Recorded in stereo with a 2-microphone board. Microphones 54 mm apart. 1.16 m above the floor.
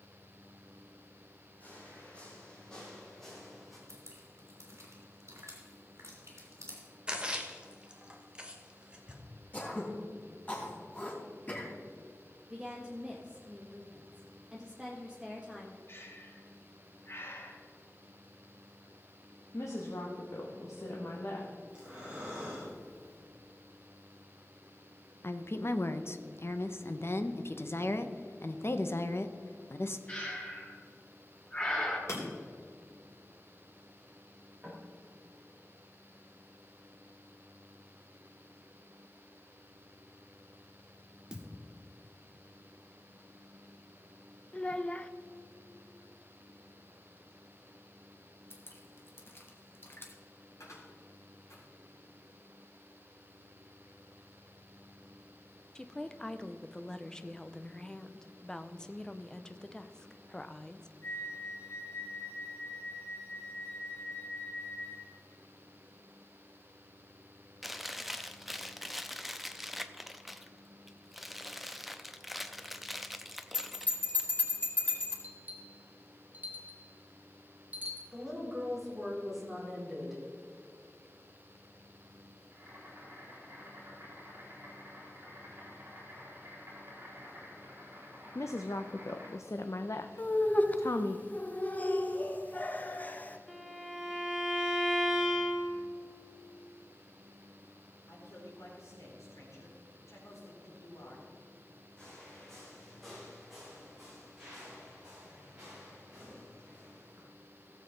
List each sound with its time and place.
1.6 s footsteps: 30° left (ahead or behind), 3 m; by 3.8 s centre (ahead or behind), 3.5 m
3.9 s dripping: 60° right (ahead or behind), 3 m
7.1 s a splash: 20° right (ahead or behind), 1.3 m
9.5 s throat clearing: 30° left (ahead or behind), 3 m
12.5 s a woman speaking: 5° right (ahead or behind), 1.4 m
15.9 s breathing: 45° left (ahead or behind), 1.4 m
19.5 s a woman speaking: 80° left, 1.5 m
21.7 s breathing: 20° right (ahead or behind), 3.5 m
25.2 s a woman speaking: 50° left (ahead or behind), 0.8 m
30.1 s breathing: 25° left (ahead or behind), 3 m
32.1 s breaking glass: 65° left (ahead or behind), 3.5 m
34.6 s knocking: 5° right (ahead or behind), 4 m
41.3 s a thud: 15° right (ahead or behind), 1.0 m
44.5 s a child speaking: 20° left (ahead or behind), 0.6 m
48.5 s dripping: 50° left (ahead or behind), 1.6 m
50.6 s a cupboard door: 85° left, 4 m
55.8 s a woman speaking: 15° left (ahead or behind), 0.6 m
61.0 s a flute: 60° left (ahead or behind), 2.5 m
67.6 s chewing: centre (ahead or behind), 0.5 m
73.5 s a bell: 35° left (ahead or behind), 3 m
75.2 s a bell: 35° right (ahead or behind), 1.5 m
78.1 s a woman speaking: 5° right (ahead or behind), 4 m
82.5 s boiling: 50° right (ahead or behind), 3.5 m
88.3 s a woman speaking: 70° left (ahead or behind), 0.5 m
90.2 s laughter: 30° left (ahead or behind), 1.0 m
93.5 s a violin: 10° left (ahead or behind), 1.7 m
98.1 s a man speaking: 80° left, 4 m
102.0 s footsteps: 15° left (ahead or behind), 3.5 m; by 107.3 s 30° right (ahead or behind), 6 m